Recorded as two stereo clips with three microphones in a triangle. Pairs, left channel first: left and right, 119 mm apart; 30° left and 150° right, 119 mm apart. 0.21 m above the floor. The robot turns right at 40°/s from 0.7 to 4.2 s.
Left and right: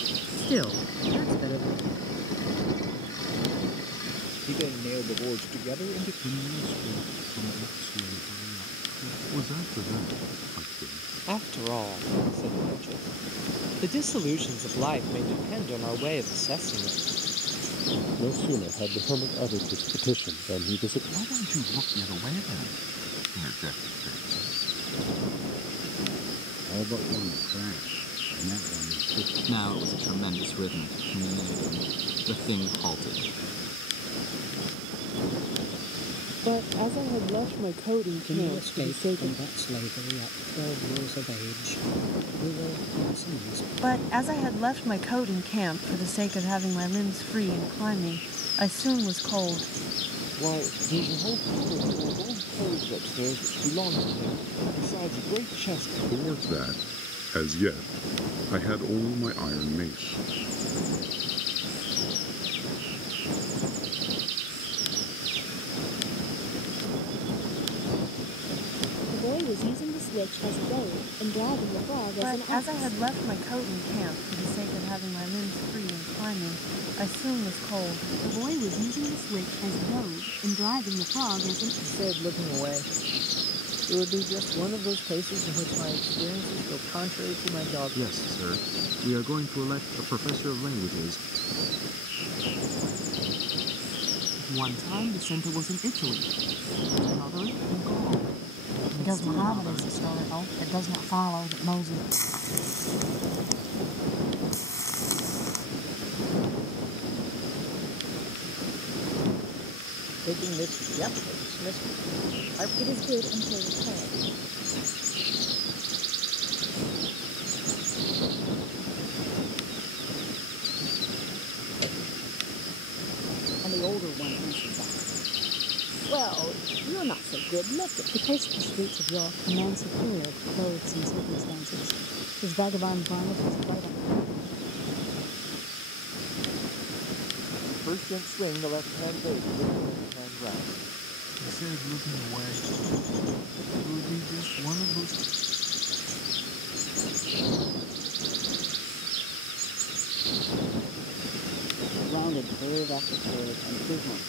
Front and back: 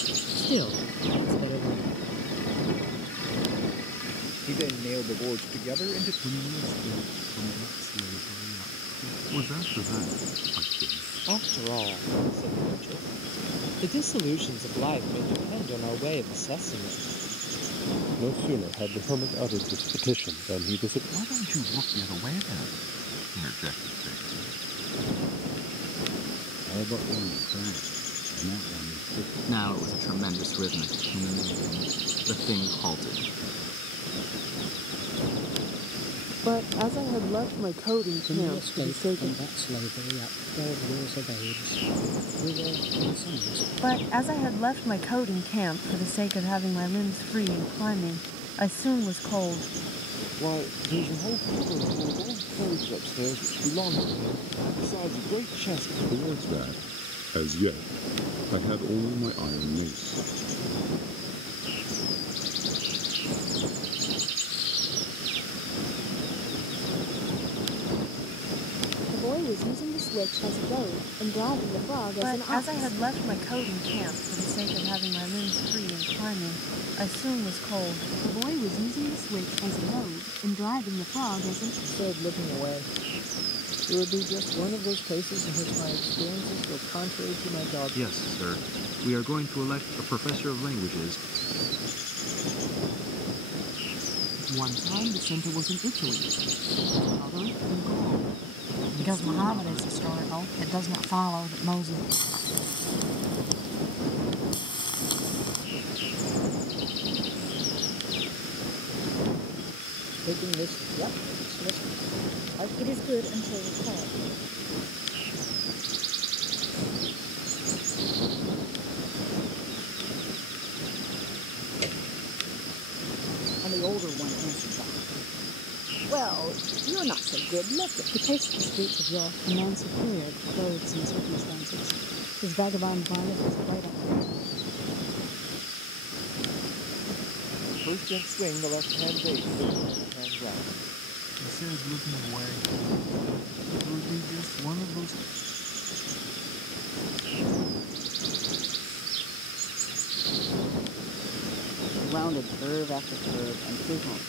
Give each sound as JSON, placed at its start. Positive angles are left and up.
{"t": 0.4, "sound": "a man speaking", "azimuth_deg": 20}
{"t": 4.5, "sound": "a man speaking", "azimuth_deg": 105}
{"t": 6.2, "sound": "a man speaking", "azimuth_deg": 80}
{"t": 9.2, "sound": "a man speaking", "azimuth_deg": -85}
{"t": 11.3, "sound": "a man speaking", "azimuth_deg": 5}
{"t": 18.2, "sound": "a man speaking", "azimuth_deg": 135}
{"t": 21.1, "sound": "a man speaking", "azimuth_deg": -95}
{"t": 26.6, "sound": "a man speaking", "azimuth_deg": -20}
{"t": 29.5, "sound": "a man speaking", "azimuth_deg": 75}
{"t": 36.5, "sound": "a woman speaking", "azimuth_deg": -90}
{"t": 38.3, "sound": "a man speaking", "azimuth_deg": 75}
{"t": 43.8, "sound": "a woman speaking", "azimuth_deg": 0}
{"t": 50.4, "sound": "a man speaking", "azimuth_deg": 60}
{"t": 56.1, "sound": "a man speaking", "azimuth_deg": -170}
{"t": 69.1, "sound": "a woman speaking", "azimuth_deg": 90}
{"t": 72.2, "sound": "a woman speaking", "azimuth_deg": -65}
{"t": 78.2, "sound": "a woman speaking", "azimuth_deg": -25}
{"t": 81.8, "sound": "a man speaking", "azimuth_deg": -20}
{"t": 88.0, "sound": "a man speaking", "azimuth_deg": -50}
{"t": 94.4, "sound": "a woman speaking", "azimuth_deg": -145}
{"t": 99.0, "sound": "a woman speaking", "azimuth_deg": 115}
{"t": 102.1, "sound": "frying", "azimuth_deg": 40}
{"t": 110.2, "sound": "a man speaking", "azimuth_deg": 175}
{"t": 112.8, "sound": "a woman speaking", "azimuth_deg": -60}
{"t": 121.8, "sound": "a piano", "azimuth_deg": -125}
{"t": 123.6, "sound": "a woman speaking", "azimuth_deg": 140}
{"t": 128.1, "sound": "a woman speaking", "azimuth_deg": 55}
{"t": 137.9, "sound": "a woman speaking", "azimuth_deg": 50}
{"t": 141.4, "sound": "a man speaking", "azimuth_deg": 60}
{"t": 152.0, "sound": "a man speaking", "azimuth_deg": 85}